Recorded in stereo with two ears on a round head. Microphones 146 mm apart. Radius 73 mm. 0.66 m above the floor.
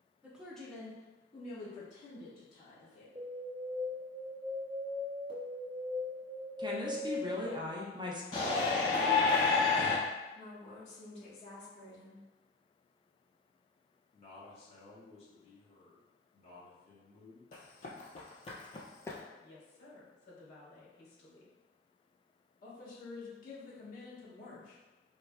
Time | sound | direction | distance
0.2 | a woman speaking | 10° right (ahead or behind) | 0.9 m
3.1 | an alarm | 40° right (ahead or behind) | 1.4 m
6.6 | a woman speaking | 25° right (ahead or behind) | 0.6 m
8.3 | a shout | 40° left (ahead or behind) | 1.8 m
10.3 | a woman speaking | 45° left (ahead or behind) | 1.5 m
14.1 | a man speaking | 40° left (ahead or behind) | 1.4 m
17.5 | running footsteps | 55° left (ahead or behind) | 1.4 m
19.4 | a woman speaking | 70° left (ahead or behind) | 1.8 m
22.6 | a man speaking | 55° left (ahead or behind) | 1.4 m